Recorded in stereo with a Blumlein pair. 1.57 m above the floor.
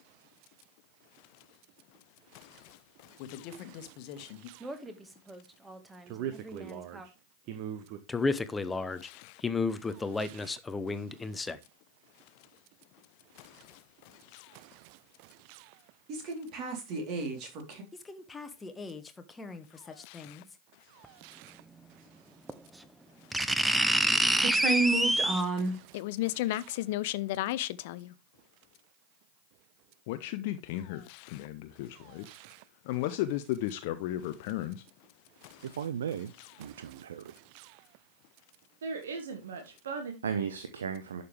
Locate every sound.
3.2 s a man speaking: 45° left, 1.4 m
4.6 s a woman speaking: 10° right, 1.8 m
6.1 s a man speaking: 40° right, 1.1 m
8.1 s a man speaking: 10° left, 0.9 m
16.1 s a woman speaking: 40° right, 3.5 m
17.9 s a woman speaking: 10° left, 1.4 m
21.0 s writing: 5° right, 0.7 m
24.4 s a woman speaking: 15° right, 2.5 m
25.9 s a woman speaking: 50° left, 0.6 m
30.1 s a man speaking: 50° left, 0.7 m
35.6 s a man speaking: 60° right, 0.6 m
38.8 s a woman speaking: 65° right, 1.7 m
40.2 s a man speaking: 65° right, 1.0 m